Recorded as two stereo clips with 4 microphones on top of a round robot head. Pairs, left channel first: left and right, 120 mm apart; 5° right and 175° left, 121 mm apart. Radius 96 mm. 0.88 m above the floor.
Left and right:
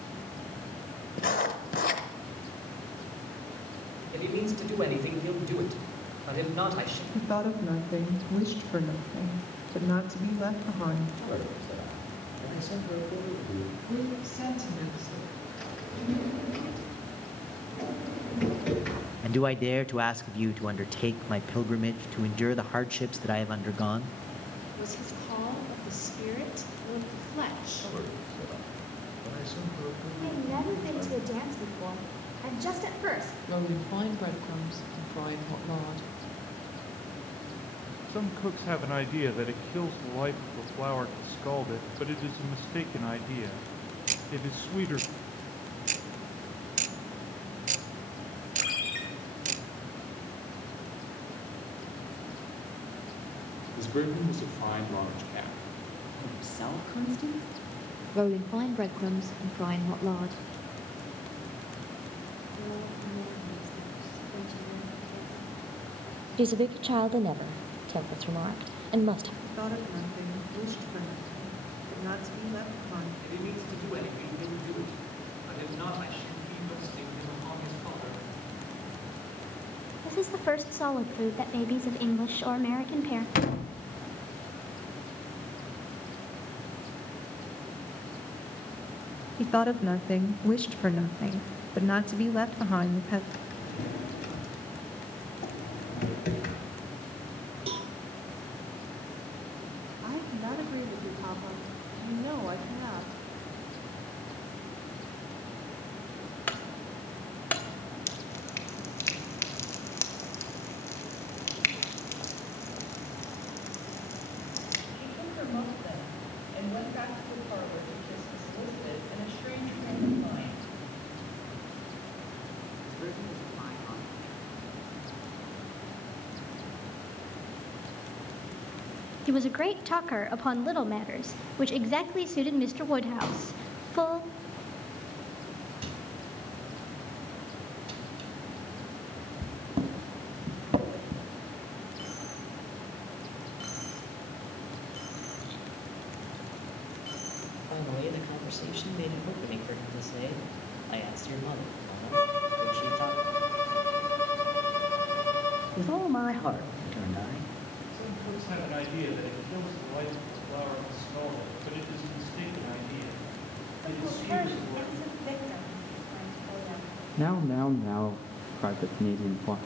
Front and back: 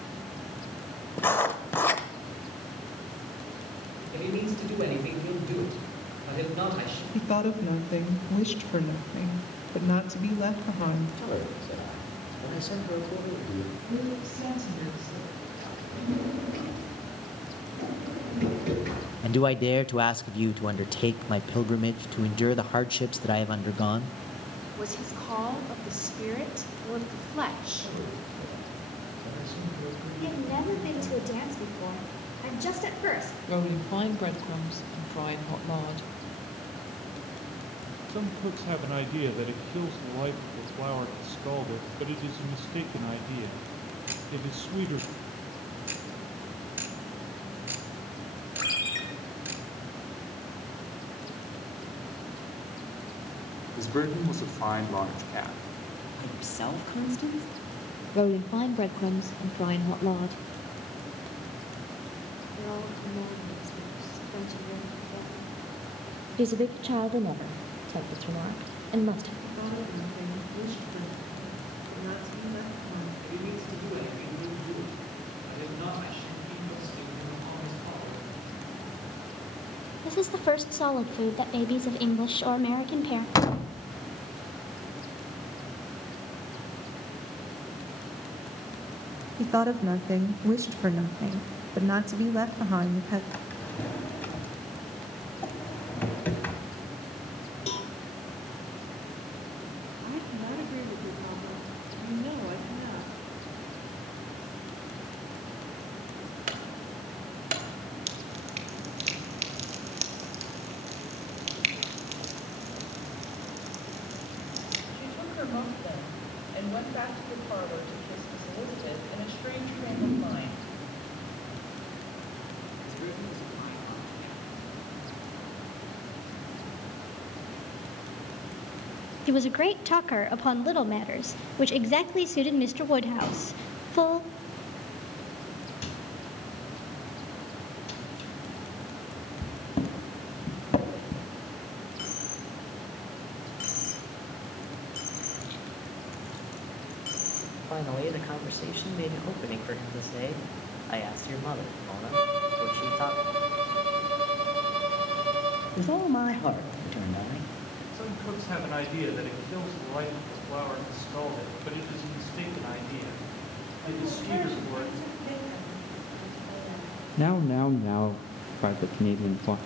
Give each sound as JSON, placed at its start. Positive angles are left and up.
{"t": 1.2, "sound": "writing", "azimuth_deg": 65, "distance_m": 1.0}
{"t": 4.1, "sound": "a man speaking", "azimuth_deg": -155, "distance_m": 4.0}
{"t": 7.1, "sound": "a woman speaking", "azimuth_deg": 20, "distance_m": 1.3}
{"t": 11.2, "sound": "a man speaking", "azimuth_deg": 40, "distance_m": 3.0}
{"t": 13.8, "sound": "a woman speaking", "azimuth_deg": -170, "distance_m": 9.0}
{"t": 15.6, "sound": "a drawer", "azimuth_deg": 175, "distance_m": 9.5}
{"t": 19.2, "sound": "a man speaking", "azimuth_deg": 15, "distance_m": 0.6}
{"t": 24.8, "sound": "a woman speaking", "azimuth_deg": 95, "distance_m": 2.5}
{"t": 27.8, "sound": "a man speaking", "azimuth_deg": 175, "distance_m": 3.5}
{"t": 30.2, "sound": "a woman speaking", "azimuth_deg": 0, "distance_m": 1.5}
{"t": 33.5, "sound": "a woman speaking", "azimuth_deg": 35, "distance_m": 1.1}
{"t": 38.1, "sound": "a man speaking", "azimuth_deg": 165, "distance_m": 0.8}
{"t": 44.1, "sound": "ticking", "azimuth_deg": -105, "distance_m": 0.5}
{"t": 48.6, "sound": "a ringtone", "azimuth_deg": 60, "distance_m": 3.0}
{"t": 53.8, "sound": "a man speaking", "azimuth_deg": 65, "distance_m": 2.0}
{"t": 56.2, "sound": "a woman speaking", "azimuth_deg": 30, "distance_m": 1.6}
{"t": 58.1, "sound": "a woman speaking", "azimuth_deg": 5, "distance_m": 0.6}
{"t": 62.6, "sound": "a woman speaking", "azimuth_deg": 60, "distance_m": 2.5}
{"t": 66.4, "sound": "a woman speaking", "azimuth_deg": -135, "distance_m": 0.8}
{"t": 69.4, "sound": "a woman speaking", "azimuth_deg": -155, "distance_m": 2.5}
{"t": 73.2, "sound": "a man speaking", "azimuth_deg": 170, "distance_m": 9.5}
{"t": 80.0, "sound": "a woman speaking", "azimuth_deg": 25, "distance_m": 0.8}
{"t": 83.3, "sound": "a door slam", "azimuth_deg": 60, "distance_m": 0.7}
{"t": 89.4, "sound": "a woman speaking", "azimuth_deg": 155, "distance_m": 0.8}
{"t": 93.3, "sound": "a drawer", "azimuth_deg": 70, "distance_m": 1.3}
{"t": 97.7, "sound": "a cowbell", "azimuth_deg": -40, "distance_m": 0.7}
{"t": 100.0, "sound": "a woman speaking", "azimuth_deg": -145, "distance_m": 1.6}
{"t": 106.5, "sound": "a clunk", "azimuth_deg": 165, "distance_m": 1.8}
{"t": 108.1, "sound": "dripping", "azimuth_deg": 160, "distance_m": 1.5}
{"t": 114.9, "sound": "a woman speaking", "azimuth_deg": 45, "distance_m": 5.0}
{"t": 119.5, "sound": "a whoosh", "azimuth_deg": -170, "distance_m": 8.5}
{"t": 122.8, "sound": "a man speaking", "azimuth_deg": 10, "distance_m": 2.5}
{"t": 129.3, "sound": "a woman speaking", "azimuth_deg": 10, "distance_m": 0.6}
{"t": 133.2, "sound": "a pop", "azimuth_deg": -175, "distance_m": 6.5}
{"t": 135.8, "sound": "a microwave", "azimuth_deg": -40, "distance_m": 1.1}
{"t": 142.0, "sound": "a dropped coin", "azimuth_deg": 0, "distance_m": 1.6}
{"t": 147.7, "sound": "a man speaking", "azimuth_deg": 70, "distance_m": 1.7}
{"t": 152.1, "sound": "a violin", "azimuth_deg": 155, "distance_m": 1.5}
{"t": 155.8, "sound": "a man speaking", "azimuth_deg": 10, "distance_m": 1.3}
{"t": 157.9, "sound": "a man speaking", "azimuth_deg": 75, "distance_m": 5.0}
{"t": 163.8, "sound": "a woman speaking", "azimuth_deg": -160, "distance_m": 5.0}
{"t": 167.2, "sound": "a man speaking", "azimuth_deg": 15, "distance_m": 0.6}